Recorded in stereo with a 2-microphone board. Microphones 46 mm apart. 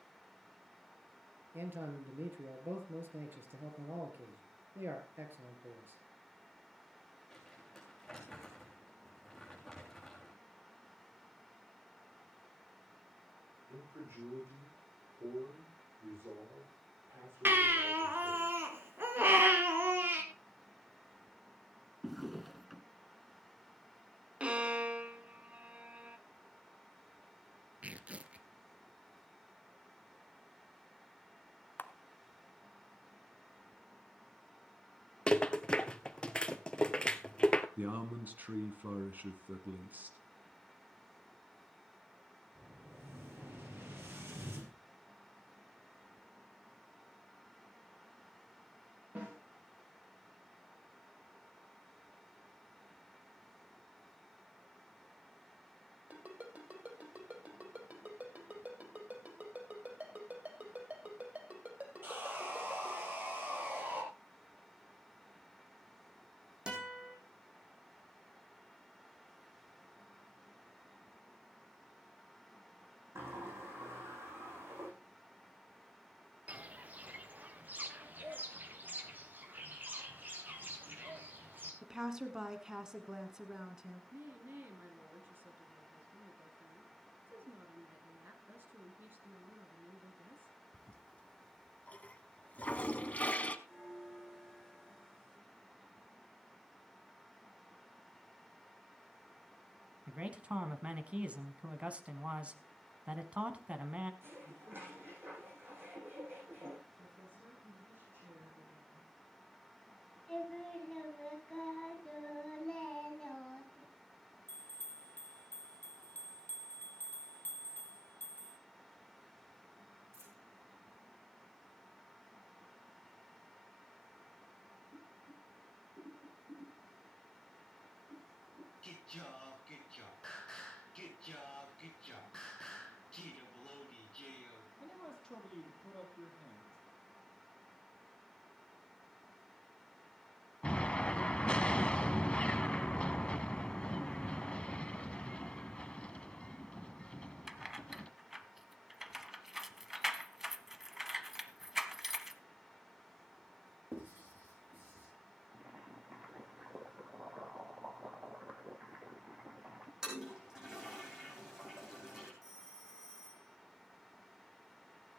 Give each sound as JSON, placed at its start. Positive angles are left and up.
{"t": 1.5, "sound": "a man speaking", "side_deg": -55, "distance_m": 3.0}
{"t": 7.3, "sound": "crumpling", "side_deg": 5, "distance_m": 5.0}
{"t": 13.7, "sound": "a man speaking", "side_deg": -70, "distance_m": 10.0}
{"t": 17.4, "sound": "a baby crying", "side_deg": -55, "distance_m": 1.9}
{"t": 22.0, "sound": "a drawer", "side_deg": -5, "distance_m": 0.8}
{"t": 24.4, "sound": "a violin", "side_deg": -30, "distance_m": 0.7}
{"t": 27.8, "sound": "tearing paper", "side_deg": -30, "distance_m": 0.6}
{"t": 31.8, "sound": "a camera shutter", "side_deg": 45, "distance_m": 0.6}
{"t": 35.3, "sound": "a rattle", "side_deg": 20, "distance_m": 0.7}
{"t": 37.8, "sound": "a man speaking", "side_deg": -45, "distance_m": 1.4}
{"t": 42.5, "sound": "an explosion", "side_deg": -70, "distance_m": 4.5}
{"t": 49.1, "sound": "a snare drum", "side_deg": -45, "distance_m": 6.0}
{"t": 56.1, "sound": "a ringtone", "side_deg": -40, "distance_m": 3.5}
{"t": 62.0, "sound": "sawing", "side_deg": -50, "distance_m": 5.5}
{"t": 66.7, "sound": "a guitar", "side_deg": -20, "distance_m": 4.0}
{"t": 73.2, "sound": "a sliding door", "side_deg": -75, "distance_m": 9.0}
{"t": 76.5, "sound": "footsteps", "side_deg": -30, "distance_m": 0.7}
{"t": 81.8, "sound": "a woman speaking", "side_deg": -15, "distance_m": 1.6}
{"t": 84.1, "sound": "a woman speaking", "side_deg": -50, "distance_m": 3.0}
{"t": 90.7, "sound": "a toilet flushing", "side_deg": 30, "distance_m": 0.9}
{"t": 93.7, "sound": "a bell", "side_deg": -75, "distance_m": 8.0}
{"t": 100.1, "sound": "a man speaking", "side_deg": -30, "distance_m": 1.3}
{"t": 104.2, "sound": "dishes clattering", "side_deg": -55, "distance_m": 5.5}
{"t": 106.9, "sound": "a woman speaking", "side_deg": -65, "distance_m": 7.0}
{"t": 110.3, "sound": "singing", "side_deg": 15, "distance_m": 5.5}
{"t": 114.5, "sound": "a bell", "side_deg": 45, "distance_m": 1.8}
{"t": 120.1, "sound": "a dropped coin", "side_deg": -80, "distance_m": 6.0}
{"t": 124.9, "sound": "boiling", "side_deg": -65, "distance_m": 9.5}
{"t": 128.8, "sound": "singing", "side_deg": 15, "distance_m": 5.5}
{"t": 134.8, "sound": "a man speaking", "side_deg": 15, "distance_m": 4.0}
{"t": 140.6, "sound": "an explosion", "side_deg": 25, "distance_m": 0.8}
{"t": 147.5, "sound": "keys jangling", "side_deg": -10, "distance_m": 0.8}
{"t": 153.9, "sound": "writing", "side_deg": -50, "distance_m": 7.5}
{"t": 155.5, "sound": "boiling", "side_deg": -25, "distance_m": 1.3}
{"t": 160.0, "sound": "a toilet flushing", "side_deg": -15, "distance_m": 5.0}
{"t": 162.4, "sound": "a phone ringing", "side_deg": 0, "distance_m": 5.0}